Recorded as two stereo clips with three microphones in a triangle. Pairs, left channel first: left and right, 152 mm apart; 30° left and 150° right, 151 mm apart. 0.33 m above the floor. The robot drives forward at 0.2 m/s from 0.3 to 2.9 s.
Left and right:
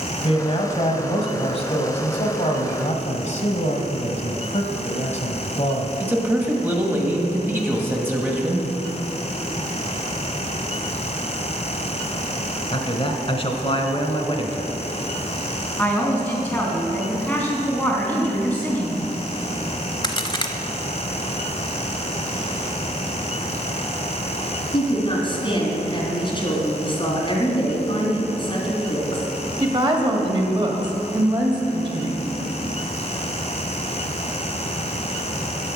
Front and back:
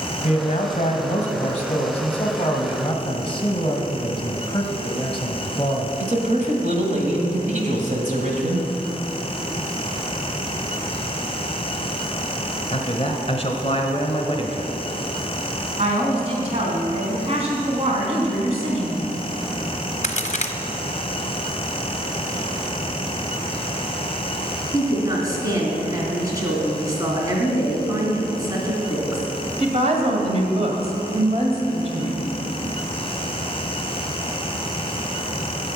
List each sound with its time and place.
0.2 s a man speaking: 50° left, 1.5 m; by 5.9 s 75° left, 1.3 m
6.0 s a man speaking: 165° right, 1.9 m
12.7 s a man speaking: 60° left, 1.2 m
15.8 s a woman speaking: 170° left, 3 m
20.0 s a crack: 45° left, 0.7 m
24.7 s a woman speaking: 145° left, 2.5 m
29.6 s a woman speaking: 135° right, 1.9 m